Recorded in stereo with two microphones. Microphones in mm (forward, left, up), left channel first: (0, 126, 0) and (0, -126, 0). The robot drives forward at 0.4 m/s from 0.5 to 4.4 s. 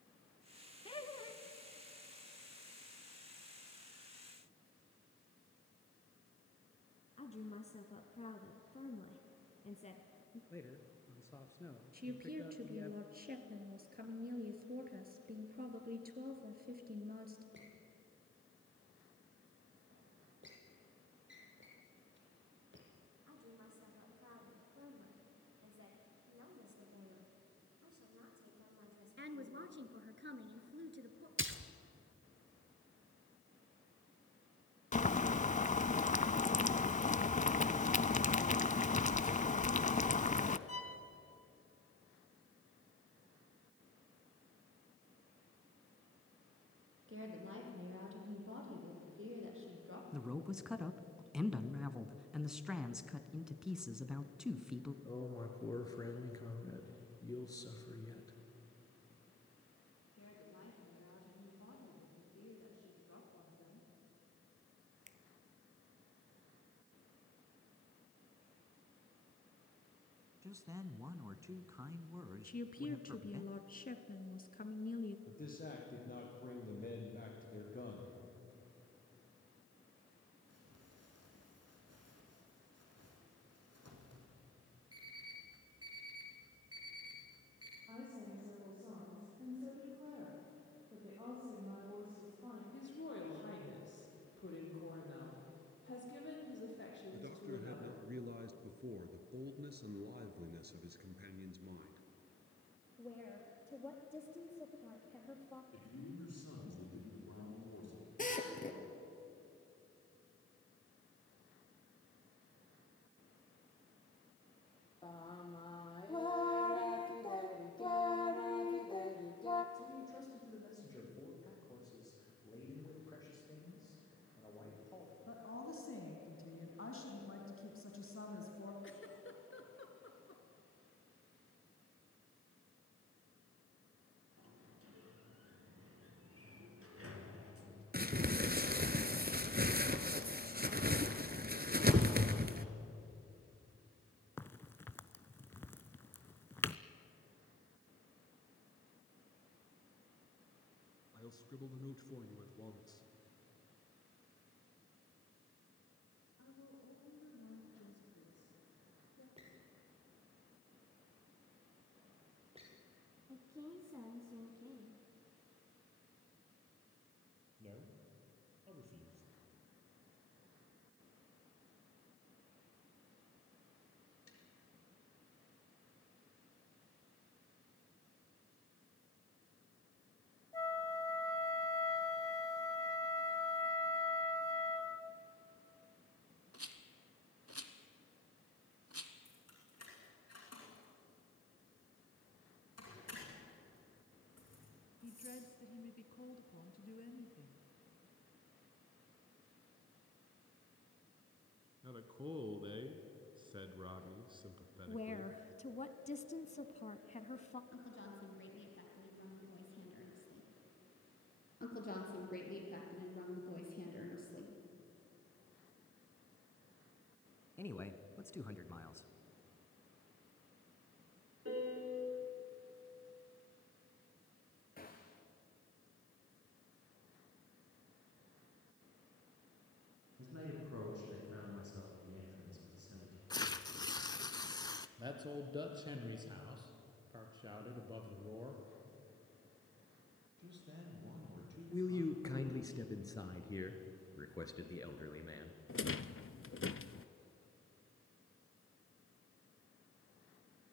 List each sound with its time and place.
0.8 s laughter: 20° left (ahead or behind), 1.5 m
7.2 s a woman speaking: 25° left (ahead or behind), 1.4 m
10.5 s a man speaking: 10° left (ahead or behind), 2.0 m
11.9 s a woman speaking: 35° right (ahead or behind), 2.5 m
17.5 s a squeak: 50° right (ahead or behind), 4 m
23.3 s a woman speaking: 60° right (ahead or behind), 7 m
29.2 s a woman speaking: 45° right (ahead or behind), 1.6 m
31.4 s a splash: 50° right (ahead or behind), 1.2 m
34.9 s boiling: 30° left (ahead or behind), 0.7 m
40.7 s a violin: 70° left (ahead or behind), 2.5 m
47.1 s a woman speaking: 55° right (ahead or behind), 5.5 m
50.1 s a man speaking: 5° right (ahead or behind), 1.4 m
55.0 s a man speaking: 15° left (ahead or behind), 2.5 m
60.1 s a woman speaking: 70° left (ahead or behind), 7 m
65.1 s a finger snap: 30° right (ahead or behind), 1.0 m
70.4 s a man speaking: 10° right (ahead or behind), 1.2 m
72.4 s a woman speaking: 35° left (ahead or behind), 1.5 m
75.3 s a man speaking: 35° left (ahead or behind), 5.5 m
80.5 s crumpling: 75° right (ahead or behind), 5 m
84.9 s an alarm clock: 65° right (ahead or behind), 4.5 m
87.9 s a woman speaking: 20° right (ahead or behind), 8.5 m
92.7 s a woman speaking: 45° left (ahead or behind), 7 m
97.1 s a man speaking: 40° right (ahead or behind), 1.8 m
103.0 s a woman speaking: 5° left (ahead or behind), 4 m
105.7 s a man speaking: 80° left, 9 m
108.2 s a drill: 35° left (ahead or behind), 3 m
115.0 s singing: 20° left (ahead or behind), 1.9 m
119.7 s a man speaking: 15° left (ahead or behind), 8.5 m
125.3 s a woman speaking: 60° left (ahead or behind), 5 m
128.8 s a giggle: 50° left (ahead or behind), 2 m
134.4 s a sliding door: 65° right (ahead or behind), 3 m
137.9 s crumpling: 40° right (ahead or behind), 1.2 m
144.4 s a crack: 10° left (ahead or behind), 0.7 m
151.1 s a man speaking: 15° left (ahead or behind), 1.9 m
156.4 s a woman speaking: 70° left (ahead or behind), 6.5 m
159.4 s a squeak: 25° right (ahead or behind), 6 m
163.3 s a woman speaking: 10° right (ahead or behind), 1.9 m
167.6 s a man speaking: 25° right (ahead or behind), 4 m
174.3 s tapping: 65° left (ahead or behind), 5 m
180.5 s a flute: 15° left (ahead or behind), 3 m
186.5 s a rattle: 70° right (ahead or behind), 1.6 m
189.2 s keys jangling: 80° left, 7.5 m
195.0 s a woman speaking: 35° left (ahead or behind), 1.5 m
201.8 s a man speaking: 20° right (ahead or behind), 1.8 m
204.9 s a woman speaking: 25° left (ahead or behind), 1.2 m
207.7 s a woman speaking: 50° left (ahead or behind), 5 m
211.6 s a woman speaking: 35° left (ahead or behind), 4 m
217.6 s a man speaking: 10° left (ahead or behind), 1.2 m
221.4 s a piano: 60° right (ahead or behind), 7.5 m
224.8 s a gunshot: 35° left (ahead or behind), 3 m
230.2 s a man speaking: 70° right (ahead or behind), 6.5 m
233.3 s tearing paper: 15° left (ahead or behind), 0.9 m
235.0 s a man speaking: 15° right (ahead or behind), 3 m
240.4 s a man speaking: 45° right (ahead or behind), 6 m
241.7 s a man speaking: 15° left (ahead or behind), 2 m
245.7 s a rattle: 55° left (ahead or behind), 0.8 m